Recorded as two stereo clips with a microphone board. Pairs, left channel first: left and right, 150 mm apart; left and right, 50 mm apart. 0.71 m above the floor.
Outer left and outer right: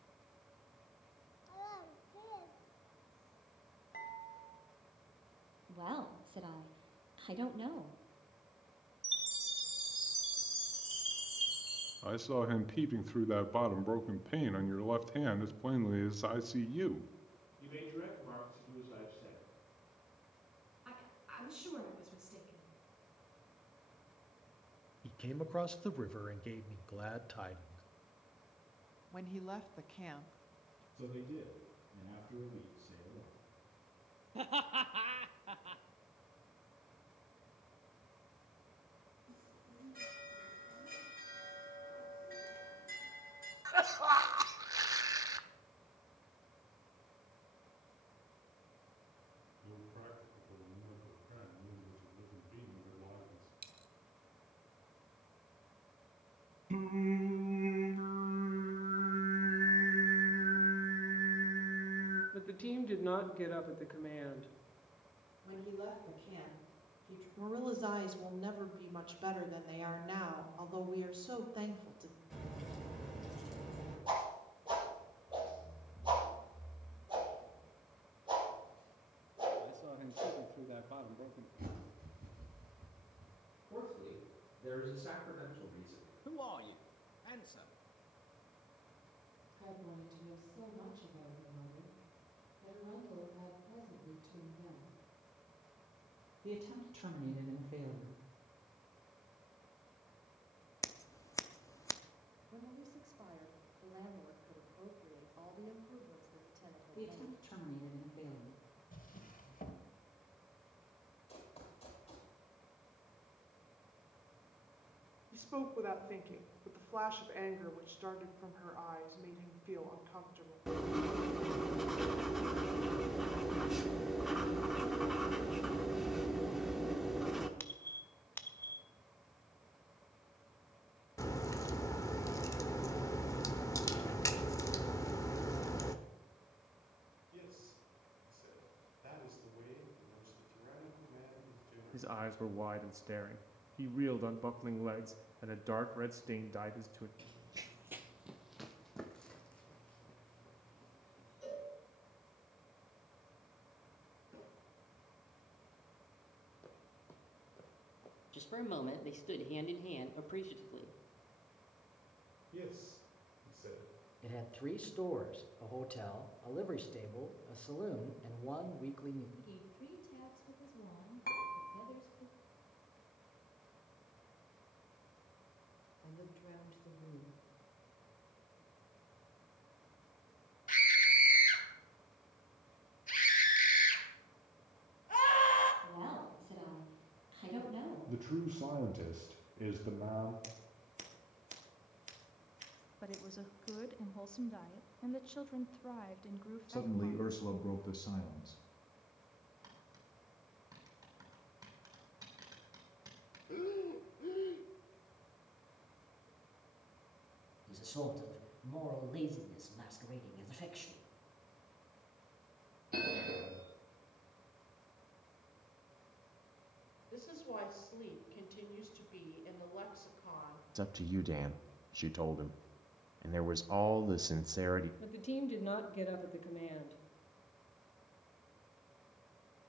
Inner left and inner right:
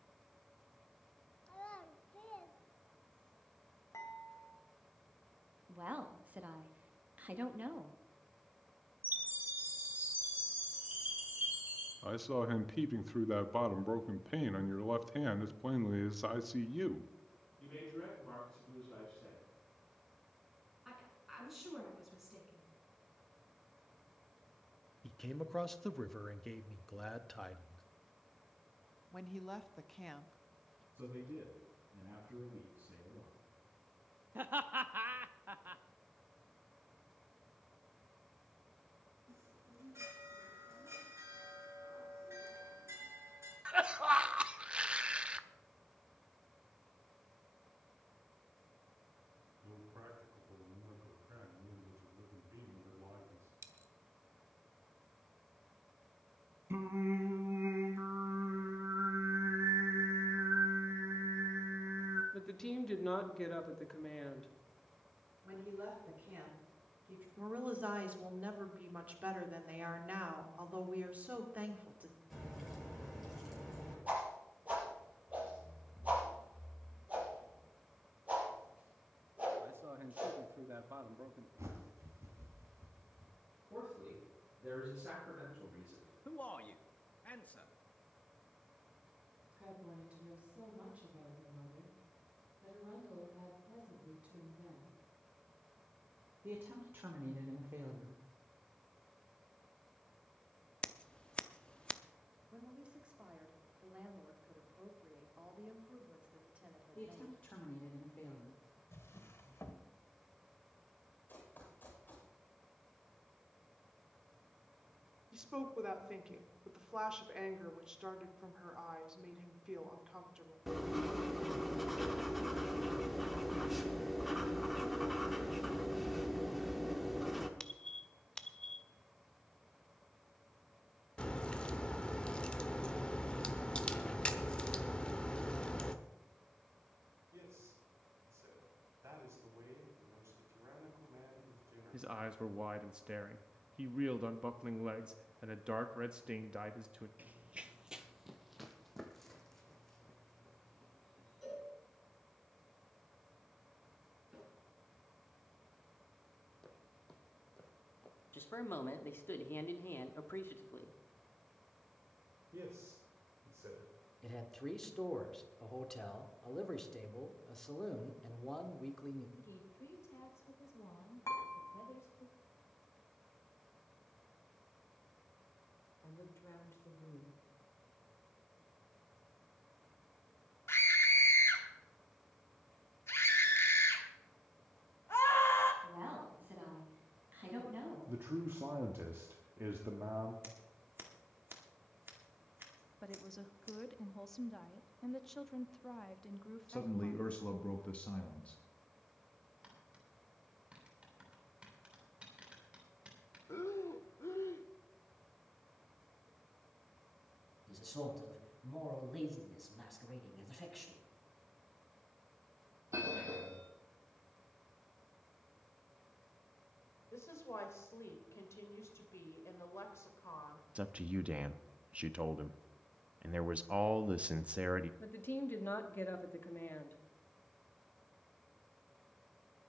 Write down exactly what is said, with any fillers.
Well, said I, I don't know. I saw him peeping through that bottom broken pane on your left hand as plainly as I see you. You made direct remarks to do as I've said. I, I was sure I was mistaken. He came across the river and gave me glad tidings. When he left the camp. So they did, and after a week sailed away. But the team did not get up at the command. When he left the camp, Marilla's eyes will never be much better than they are now, although we are so thankful to... I saw him slipping through that bottom broken pane. Fourthly, there is a sacramental reason. Who are you? Answer. Headliners know so much about him, Mother, that her uncle had privately tuned them. The attempt terminated in a failure. When the lease expired, the landlord could appropriate all the improvements that the tenant had made. The attempt terminated in a failure. He spoke without thinking, but the flash of anger which started from her eyes made him feel uncomfortable. His eyes were wide and staring. He reeled on buckling legs, and a dark red stain dyed his tunic. Just for a moment, they stood hand in hand, appreciatively. Yes, he said. It had three stores, a hotel, a livery stable, a saloon, and one weekly news. He treated hats with his lawn, the feathers with... A look drowned the room. Well, said I, I don't know. The true scientist is the man. But it was a good and wholesome diet, and the children thrived and grew fat. Suddenly, Ursula broke the silence. It is a sort of moral laziness masquerading as affection. This is why sleep continues to be in the lexicon. It's up to you, Dan, she told him. And there was all the sincerity. But the team did not get up at the command.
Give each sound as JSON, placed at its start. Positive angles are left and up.
{"t": 1.5, "sound": "a child speaking", "side_deg": 25, "distance_m": 0.8}
{"t": 3.9, "sound": "dishes clattering", "side_deg": 85, "distance_m": 2.5}
{"t": 5.7, "sound": "a woman speaking", "side_deg": -35, "distance_m": 1.1}
{"t": 9.0, "sound": "a chime", "side_deg": -45, "distance_m": 8.5}
{"t": 12.0, "sound": "a man speaking", "side_deg": 0, "distance_m": 0.8}
{"t": 17.6, "sound": "a man speaking", "side_deg": 15, "distance_m": 9.0}
{"t": 20.9, "sound": "a woman speaking", "side_deg": -5, "distance_m": 6.5}
{"t": 25.0, "sound": "a man speaking", "side_deg": 5, "distance_m": 0.7}
{"t": 29.1, "sound": "a woman speaking", "side_deg": 5, "distance_m": 0.6}
{"t": 30.9, "sound": "a man speaking", "side_deg": -50, "distance_m": 6.5}
{"t": 34.4, "sound": "laughter", "side_deg": -45, "distance_m": 0.7}
{"t": 39.3, "sound": "a chime", "side_deg": -70, "distance_m": 4.5}
{"t": 43.6, "sound": "a cough", "side_deg": -25, "distance_m": 0.8}
{"t": 49.6, "sound": "a man speaking", "side_deg": -70, "distance_m": 4.0}
{"t": 53.6, "sound": "a dropped coin", "side_deg": -85, "distance_m": 1.1}
{"t": 56.7, "sound": "singing", "side_deg": -60, "distance_m": 1.5}
{"t": 62.3, "sound": "a woman speaking", "side_deg": 10, "distance_m": 1.5}
{"t": 65.4, "sound": "a woman speaking", "side_deg": -35, "distance_m": 8.0}
{"t": 67.4, "sound": "a woman speaking", "side_deg": -35, "distance_m": 2.0}
{"t": 72.3, "sound": "a crack", "side_deg": 0, "distance_m": 8.0}
{"t": 74.1, "sound": "a whoosh", "side_deg": -30, "distance_m": 4.5}
{"t": 79.6, "sound": "a man speaking", "side_deg": -55, "distance_m": 1.2}
{"t": 81.6, "sound": "a bird", "side_deg": -90, "distance_m": 3.5}
{"t": 83.7, "sound": "a man speaking", "side_deg": -20, "distance_m": 9.0}
{"t": 86.2, "sound": "a man speaking", "side_deg": 30, "distance_m": 1.0}
{"t": 89.5, "sound": "a woman speaking", "side_deg": -30, "distance_m": 8.0}
{"t": 96.4, "sound": "a woman speaking", "side_deg": -45, "distance_m": 1.9}
{"t": 100.8, "sound": "scissors", "side_deg": 20, "distance_m": 0.5}
{"t": 102.5, "sound": "a woman speaking", "side_deg": -25, "distance_m": 2.0}
{"t": 107.0, "sound": "a woman speaking", "side_deg": 30, "distance_m": 2.0}
{"t": 108.9, "sound": "a drawer", "side_deg": 65, "distance_m": 1.2}
{"t": 111.3, "sound": "running footsteps", "side_deg": 40, "distance_m": 6.0}
{"t": 115.3, "sound": "a woman speaking", "side_deg": -15, "distance_m": 1.8}
{"t": 120.7, "sound": "writing", "side_deg": 0, "distance_m": 1.3}
{"t": 127.6, "sound": "a squeak", "side_deg": 15, "distance_m": 0.8}
{"t": 131.2, "sound": "a crack", "side_deg": 20, "distance_m": 0.9}
{"t": 137.3, "sound": "a man speaking", "side_deg": -75, "distance_m": 5.0}
{"t": 141.9, "sound": "a man speaking", "side_deg": -20, "distance_m": 0.7}
{"t": 147.2, "sound": "running footsteps", "side_deg": -35, "distance_m": 0.8}
{"t": 151.4, "sound": "a cowbell", "side_deg": 5, "distance_m": 8.5}
{"t": 154.3, "sound": "a snare drum", "side_deg": -20, "distance_m": 4.5}
{"t": 156.6, "sound": "footsteps", "side_deg": 10, "distance_m": 2.0}
{"t": 158.3, "sound": "a man speaking", "side_deg": 50, "distance_m": 1.3}
{"t": 162.5, "sound": "a man speaking", "side_deg": -80, "distance_m": 2.0}
{"t": 164.2, "sound": "a man speaking", "side_deg": 10, "distance_m": 1.8}
{"t": 169.4, "sound": "a woman speaking", "side_deg": 75, "distance_m": 3.5}
{"t": 171.3, "sound": "dishes clattering", "side_deg": 85, "distance_m": 3.0}
{"t": 176.0, "sound": "a woman speaking", "side_deg": 65, "distance_m": 2.5}
{"t": 180.7, "sound": "a scream", "side_deg": 60, "distance_m": 1.9}
{"t": 185.8, "sound": "a woman speaking", "side_deg": -40, "distance_m": 6.0}
{"t": 188.1, "sound": "a man speaking", "side_deg": -55, "distance_m": 1.2}
{"t": 190.4, "sound": "scissors", "side_deg": -55, "distance_m": 2.0}
{"t": 193.0, "sound": "a woman speaking", "side_deg": 5, "distance_m": 0.8}
{"t": 196.7, "sound": "a man speaking", "side_deg": 25, "distance_m": 1.2}
{"t": 199.6, "sound": "tapping", "side_deg": -25, "distance_m": 3.0}
{"t": 203.5, "sound": "breathing", "side_deg": 70, "distance_m": 0.6}
{"t": 207.7, "sound": "a man speaking", "side_deg": 0, "distance_m": 4.5}
{"t": 212.9, "sound": "a bell", "side_deg": -80, "distance_m": 4.0}
{"t": 217.1, "sound": "a woman speaking", "side_deg": 75, "distance_m": 2.5}
{"t": 220.8, "sound": "a man speaking", "side_deg": -25, "distance_m": 0.6}
{"t": 225.0, "sound": "a woman speaking", "side_deg": 50, "distance_m": 1.2}